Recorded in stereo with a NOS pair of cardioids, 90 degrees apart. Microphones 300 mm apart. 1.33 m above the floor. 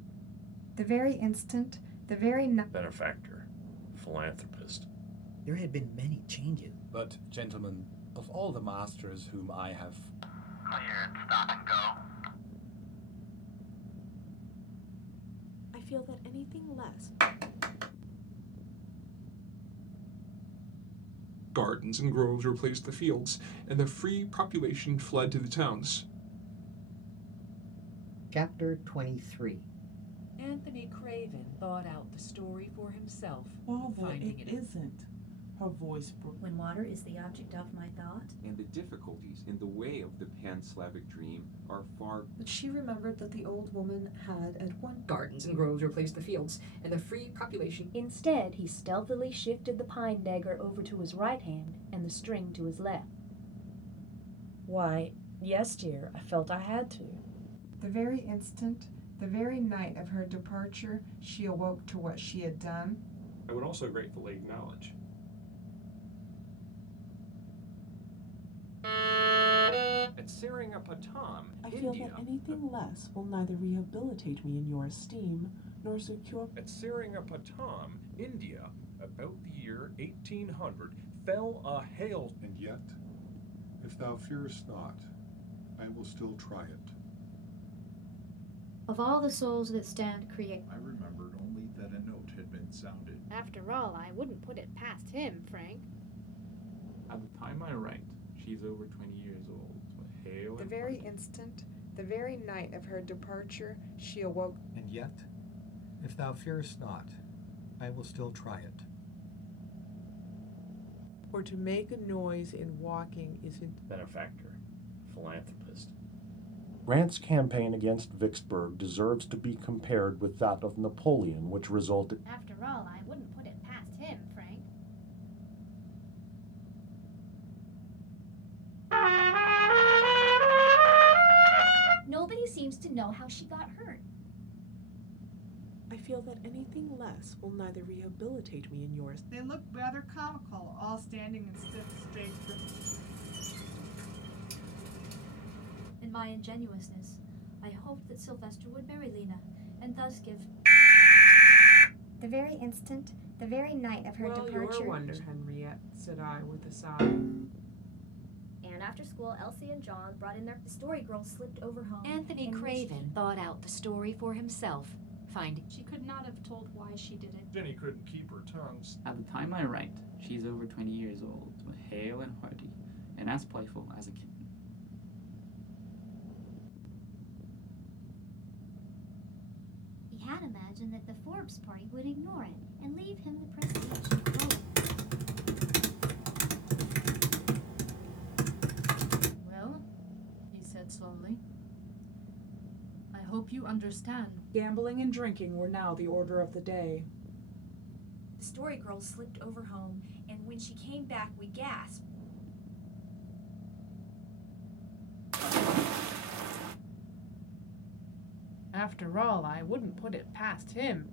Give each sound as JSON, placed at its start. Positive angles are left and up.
{"t": 0.8, "sound": "a woman speaking", "azimuth_deg": -35, "distance_m": 0.8}
{"t": 2.7, "sound": "a man speaking", "azimuth_deg": -40, "distance_m": 0.7}
{"t": 5.5, "sound": "a man speaking", "azimuth_deg": -30, "distance_m": 0.6}
{"t": 6.9, "sound": "a man speaking", "azimuth_deg": -20, "distance_m": 0.5}
{"t": 10.2, "sound": "a man speaking", "azimuth_deg": 35, "distance_m": 0.6}
{"t": 15.7, "sound": "a woman speaking", "azimuth_deg": 55, "distance_m": 0.5}
{"t": 17.2, "sound": "a clap", "azimuth_deg": -50, "distance_m": 1.0}
{"t": 21.6, "sound": "a man speaking", "azimuth_deg": -60, "distance_m": 0.7}
{"t": 28.3, "sound": "a man speaking", "azimuth_deg": -30, "distance_m": 0.7}
{"t": 30.4, "sound": "a woman speaking", "azimuth_deg": 60, "distance_m": 0.6}
{"t": 33.7, "sound": "a woman speaking", "azimuth_deg": -35, "distance_m": 0.8}
{"t": 36.4, "sound": "a woman speaking", "azimuth_deg": -45, "distance_m": 0.8}
{"t": 38.4, "sound": "a man speaking", "azimuth_deg": -65, "distance_m": 0.5}
{"t": 42.4, "sound": "a woman speaking", "azimuth_deg": -60, "distance_m": 1.1}
{"t": 45.1, "sound": "a man speaking", "azimuth_deg": -70, "distance_m": 1.1}
{"t": 47.9, "sound": "a woman speaking", "azimuth_deg": -15, "distance_m": 0.5}
{"t": 54.7, "sound": "a woman speaking", "azimuth_deg": -25, "distance_m": 0.6}
{"t": 57.8, "sound": "a woman speaking", "azimuth_deg": -60, "distance_m": 1.4}
{"t": 63.5, "sound": "a man speaking", "azimuth_deg": -70, "distance_m": 1.0}
{"t": 68.8, "sound": "a violin", "azimuth_deg": -30, "distance_m": 0.7}
{"t": 70.2, "sound": "a man speaking", "azimuth_deg": -60, "distance_m": 0.8}
{"t": 71.6, "sound": "a woman speaking", "azimuth_deg": 15, "distance_m": 0.6}
{"t": 76.6, "sound": "a man speaking", "azimuth_deg": -35, "distance_m": 0.6}
{"t": 82.4, "sound": "a man speaking", "azimuth_deg": -55, "distance_m": 1.0}
{"t": 88.9, "sound": "a woman speaking", "azimuth_deg": -60, "distance_m": 0.9}
{"t": 90.7, "sound": "a man speaking", "azimuth_deg": -60, "distance_m": 1.4}
{"t": 93.3, "sound": "a woman speaking", "azimuth_deg": -30, "distance_m": 0.5}
{"t": 97.1, "sound": "a man speaking", "azimuth_deg": -60, "distance_m": 0.8}
{"t": 100.6, "sound": "a woman speaking", "azimuth_deg": 30, "distance_m": 0.5}
{"t": 104.8, "sound": "a man speaking", "azimuth_deg": 50, "distance_m": 0.8}
{"t": 111.3, "sound": "a woman speaking", "azimuth_deg": 50, "distance_m": 0.5}
{"t": 113.9, "sound": "a man speaking", "azimuth_deg": -30, "distance_m": 0.6}
{"t": 116.9, "sound": "a man speaking", "azimuth_deg": -15, "distance_m": 0.6}
{"t": 122.2, "sound": "a woman speaking", "azimuth_deg": -65, "distance_m": 1.3}
{"t": 128.9, "sound": "a trumpet", "azimuth_deg": -50, "distance_m": 0.8}
{"t": 132.1, "sound": "a woman speaking", "azimuth_deg": -35, "distance_m": 0.7}
{"t": 135.9, "sound": "a woman speaking", "azimuth_deg": -35, "distance_m": 0.5}
{"t": 139.3, "sound": "a woman speaking", "azimuth_deg": -60, "distance_m": 1.4}
{"t": 141.5, "sound": "a squeak", "azimuth_deg": -60, "distance_m": 1.1}
{"t": 146.0, "sound": "a woman speaking", "azimuth_deg": -55, "distance_m": 1.2}
{"t": 150.7, "sound": "an alarm", "azimuth_deg": -60, "distance_m": 1.3}
{"t": 152.2, "sound": "a woman speaking", "azimuth_deg": -35, "distance_m": 0.8}
{"t": 154.2, "sound": "a woman speaking", "azimuth_deg": -65, "distance_m": 1.1}
{"t": 157.0, "sound": "a piano", "azimuth_deg": -45, "distance_m": 0.9}
{"t": 158.6, "sound": "a woman speaking", "azimuth_deg": -60, "distance_m": 0.9}
{"t": 160.7, "sound": "a woman speaking", "azimuth_deg": -30, "distance_m": 0.6}
{"t": 162.0, "sound": "a woman speaking", "azimuth_deg": -65, "distance_m": 0.7}
{"t": 165.7, "sound": "a woman speaking", "azimuth_deg": -55, "distance_m": 1.2}
{"t": 167.5, "sound": "a man speaking", "azimuth_deg": -60, "distance_m": 1.2}
{"t": 169.1, "sound": "a man speaking", "azimuth_deg": -50, "distance_m": 1.0}
{"t": 180.1, "sound": "a woman speaking", "azimuth_deg": -50, "distance_m": 1.1}
{"t": 183.6, "sound": "typing on a keyboard", "azimuth_deg": -70, "distance_m": 0.9}
{"t": 189.4, "sound": "a woman speaking", "azimuth_deg": -40, "distance_m": 0.8}
{"t": 194.5, "sound": "a woman speaking", "azimuth_deg": -50, "distance_m": 0.6}
{"t": 198.4, "sound": "a woman speaking", "azimuth_deg": -60, "distance_m": 1.1}
{"t": 205.3, "sound": "a splash", "azimuth_deg": -65, "distance_m": 0.5}
{"t": 208.7, "sound": "a woman speaking", "azimuth_deg": 40, "distance_m": 0.7}